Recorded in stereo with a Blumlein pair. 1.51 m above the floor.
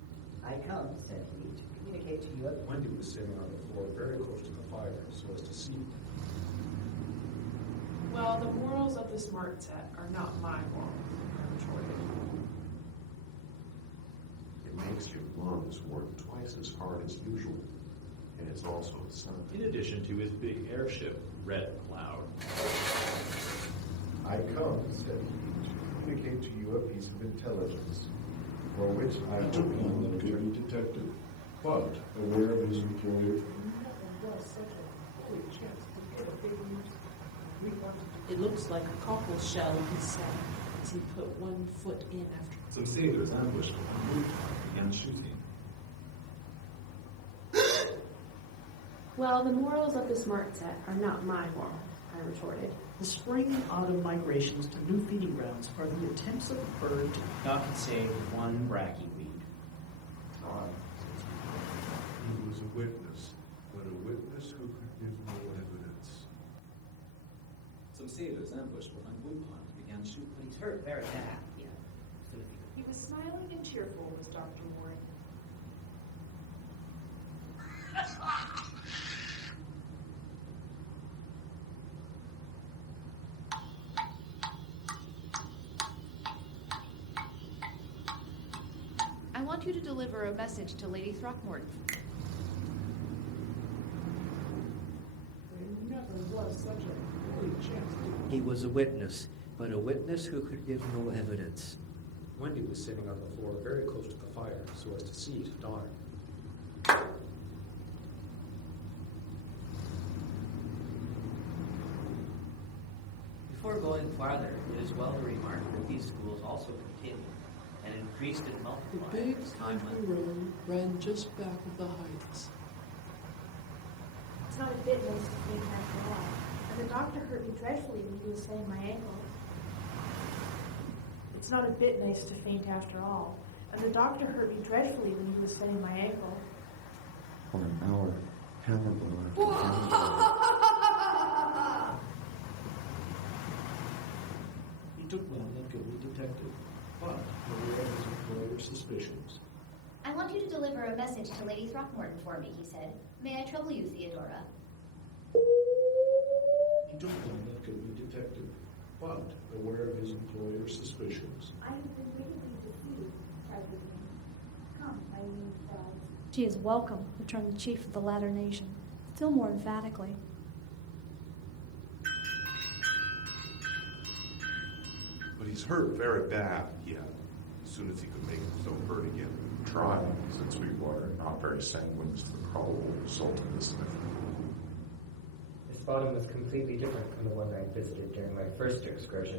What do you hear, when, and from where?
0.4 s a man speaking: 45° right, 1.0 m; by 2.5 s 10° right, 2.5 m
2.6 s a man speaking: 20° left, 2 m
8.1 s a woman speaking: 5° left, 2 m
14.6 s a man speaking: 35° left, 1.5 m
19.5 s a man speaking: 25° right, 0.7 m
22.4 s a sliding door: 5° right, 0.7 m
24.2 s a man speaking: 35° right, 1.3 m
29.4 s a man speaking: 20° left, 1.5 m
33.4 s a woman speaking: 30° left, 1.5 m
38.3 s a woman speaking: 10° right, 0.8 m
42.7 s a man speaking: 60° right, 1.2 m
47.5 s a gasp: 35° right, 0.7 m
49.2 s a woman speaking: 10° right, 0.6 m
53.0 s a man speaking: 45° left, 0.8 m
57.4 s a man speaking: 5° right, 1.8 m
60.2 s a man speaking: 25° right, 2 m
62.2 s a man speaking: 20° right, 1.4 m
67.9 s a man speaking: 10° right, 2 m
70.4 s a man speaking: 25° left, 1.1 m
72.8 s a woman speaking: 65° right, 0.7 m
77.6 s a cough: 10° left, 1.1 m
83.5 s dripping: 10° right, 0.6 m
89.3 s a woman speaking: 5° right, 0.6 m
91.9 s a finger snap: 35° right, 0.5 m
95.5 s a woman speaking: 15° right, 0.9 m
98.3 s a man speaking: straight ahead, 0.6 m
102.4 s a man speaking: 10° left, 1.0 m
106.8 s a clap: 5° left, 1.1 m
113.5 s a man speaking: straight ahead, 1.7 m
118.9 s a woman speaking: 20° left, 0.6 m
124.5 s a woman speaking: 5° right, 0.8 m
131.3 s a woman speaking: 65° left, 0.6 m
137.5 s a man speaking: 45° right, 0.5 m
139.4 s laughter: 35° right, 1.0 m
145.0 s a man speaking: 40° left, 1.2 m
150.0 s a woman speaking: 15° right, 2.0 m
155.3 s an explosion: 20° right, 0.8 m
156.9 s a man speaking: 10° right, 1.6 m
161.6 s a woman speaking: 55° right, 1.4 m
166.3 s a woman speaking: 15° right, 0.6 m
172.0 s a doorbell: 35° right, 1.5 m
175.4 s a man speaking: 30° right, 0.9 m
179.6 s a man speaking: 45° right, 1.0 m
185.7 s a man speaking: 35° right, 1.0 m